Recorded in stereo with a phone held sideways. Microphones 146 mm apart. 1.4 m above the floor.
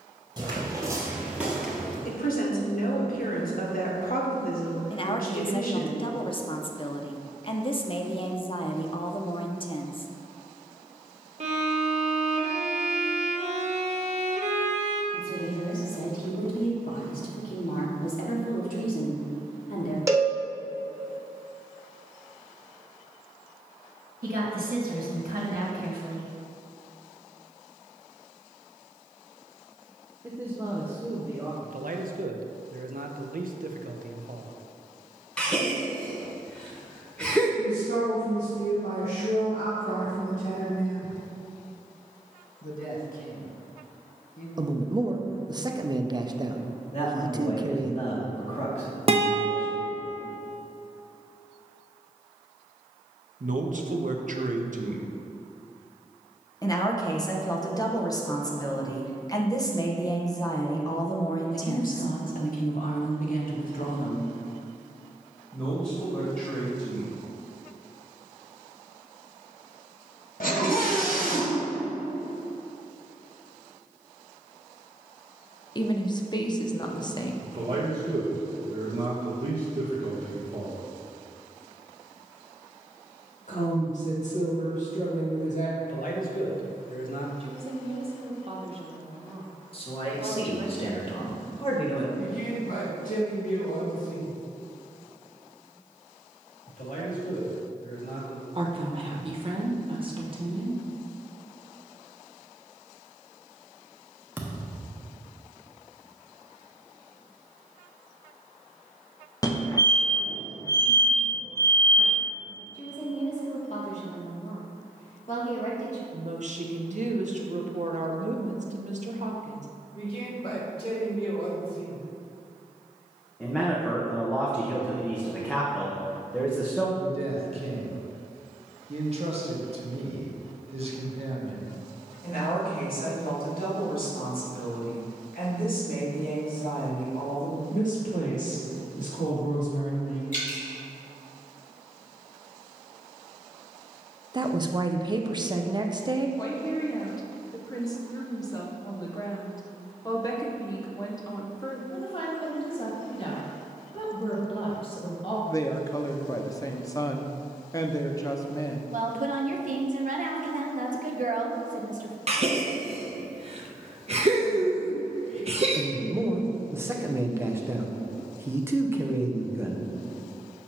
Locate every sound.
0.4 s footsteps: 30° right (ahead or behind), 2 m; by 1.9 s 10° left (ahead or behind), 1.5 m
2.0 s a woman speaking: 75° left (ahead or behind), 1.4 m
4.9 s a woman speaking: 35° left (ahead or behind), 0.6 m
11.4 s a violin: 50° right (ahead or behind), 0.8 m
15.1 s a woman speaking: 70° left (ahead or behind), 1.0 m
20.1 s a cowbell: 20° right (ahead or behind), 1.0 m
24.2 s a woman speaking: 85° right, 1.7 m
30.2 s a man speaking: 15° right (ahead or behind), 0.7 m
31.6 s a man speaking: 70° right (ahead or behind), 0.7 m
35.4 s a gasp: 10° left (ahead or behind), 1.2 m
37.6 s a man speaking: 55° left (ahead or behind), 1.9 m
42.6 s a man speaking: 70° left (ahead or behind), 1.6 m
44.6 s a man speaking: 30° right (ahead or behind), 0.5 m
46.9 s a man speaking: 50° left (ahead or behind), 2 m
49.1 s a guitar: 45° right (ahead or behind), 0.6 m
53.4 s a man speaking: 65° right (ahead or behind), 0.7 m
56.6 s a woman speaking: 25° left (ahead or behind), 0.9 m
61.4 s a woman speaking: 70° left (ahead or behind), 1.1 m
65.5 s a man speaking: 15° left (ahead or behind), 1.6 m
70.4 s a scream: 75° left (ahead or behind), 1.6 m
75.8 s a woman speaking: 30° left (ahead or behind), 0.5 m
77.4 s a man speaking: 40° right (ahead or behind), 1.0 m
83.5 s a woman speaking: 55° left (ahead or behind), 2.0 m
85.8 s a man speaking: 75° left (ahead or behind), 1.1 m
87.4 s a woman speaking: 40° right (ahead or behind), 1.1 m
89.7 s a man speaking: 40° left (ahead or behind), 1.5 m
92.2 s a man speaking: 75° left (ahead or behind), 1.9 m
96.7 s a man speaking: 65° left (ahead or behind), 2 m
98.5 s a woman speaking: 40° right (ahead or behind), 1.1 m
104.4 s a thud: 15° right (ahead or behind), 0.9 m
109.4 s a fire alarm: 25° left (ahead or behind), 0.8 m
112.7 s a woman speaking: 55° left (ahead or behind), 1.8 m
116.1 s a woman speaking: 55° right (ahead or behind), 0.8 m
120.0 s a man speaking: 40° left (ahead or behind), 2 m
123.4 s a man speaking: 10° left (ahead or behind), 0.9 m
127.0 s a man speaking: 45° right (ahead or behind), 1.1 m
132.2 s a woman speaking: 90° left, 2 m
137.7 s a woman speaking: 60° left (ahead or behind), 2 m
140.3 s dripping: 60° left (ahead or behind), 2 m
144.3 s a woman speaking: 30° right (ahead or behind), 0.5 m
146.4 s a woman speaking: 25° left (ahead or behind), 0.8 m
151.9 s a woman speaking: 40° left (ahead or behind), 1.5 m
155.5 s a woman speaking: 25° left (ahead or behind), 0.5 m
158.9 s a woman speaking: 60° right (ahead or behind), 0.7 m
162.3 s a gasp: 45° right (ahead or behind), 0.7 m
165.8 s a man speaking: 15° right (ahead or behind), 0.7 m